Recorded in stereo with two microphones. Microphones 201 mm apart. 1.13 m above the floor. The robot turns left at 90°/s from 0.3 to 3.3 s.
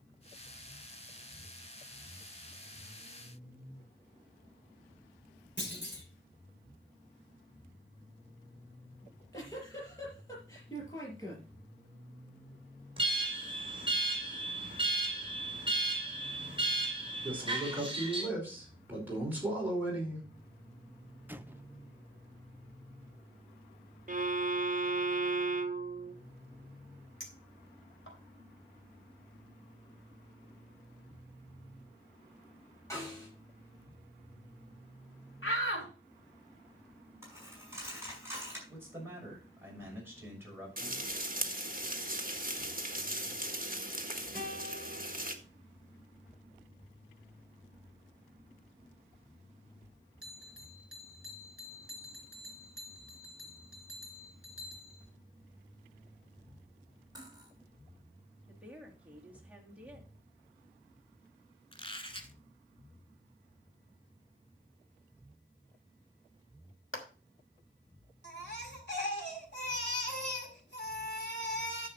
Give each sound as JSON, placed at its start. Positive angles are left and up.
{"t": 5.6, "sound": "a clunk", "side_deg": 60, "distance_m": 5.0}
{"t": 9.0, "sound": "a giggle", "side_deg": 15, "distance_m": 5.0}
{"t": 13.0, "sound": "an alarm", "side_deg": -25, "distance_m": 4.0}
{"t": 17.2, "sound": "a man speaking", "side_deg": -10, "distance_m": 5.0}
{"t": 21.3, "sound": "an explosion", "side_deg": -10, "distance_m": 0.5}
{"t": 24.1, "sound": "a violin", "side_deg": -40, "distance_m": 0.7}
{"t": 27.2, "sound": "a clink", "side_deg": 85, "distance_m": 3.0}
{"t": 32.9, "sound": "a snare drum", "side_deg": 15, "distance_m": 6.5}
{"t": 35.4, "sound": "a shout", "side_deg": 80, "distance_m": 3.5}
{"t": 37.2, "sound": "a dropped coin", "side_deg": -10, "distance_m": 5.5}
{"t": 38.7, "sound": "a man speaking", "side_deg": -10, "distance_m": 6.5}
{"t": 40.8, "sound": "frying", "side_deg": -45, "distance_m": 1.4}
{"t": 44.4, "sound": "a guitar", "side_deg": 50, "distance_m": 4.0}
{"t": 50.2, "sound": "a bell", "side_deg": 75, "distance_m": 3.5}
{"t": 57.1, "sound": "cutlery clinking", "side_deg": -20, "distance_m": 2.5}
{"t": 58.5, "sound": "a woman speaking", "side_deg": -5, "distance_m": 2.5}
{"t": 61.7, "sound": "a squeak", "side_deg": 25, "distance_m": 1.2}
{"t": 66.9, "sound": "a clap", "side_deg": 75, "distance_m": 1.6}
{"t": 68.2, "sound": "a baby crying", "side_deg": 55, "distance_m": 2.5}